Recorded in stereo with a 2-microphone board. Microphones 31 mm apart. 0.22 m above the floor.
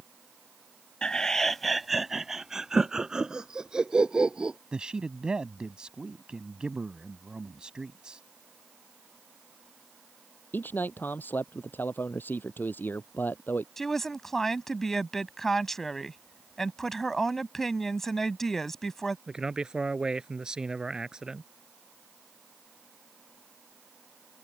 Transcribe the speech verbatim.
The sheeted dead did squeak in Gibber and Roman streets. Each night Tom slept with a telephone receiver to his ear, but though it... She was inclined to be a bit contrary, and put her own opinions and ideas before... We could not be far away from the scene of our accident.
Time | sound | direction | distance
1.0 | laughter | 25° left (ahead or behind) | ?
4.7 | a man speaking | 30° right (ahead or behind) | ?
10.5 | a man speaking | 80° left | ?
13.8 | a woman speaking | 10° left (ahead or behind) | ?
19.3 | a man speaking | 25° right (ahead or behind) | ?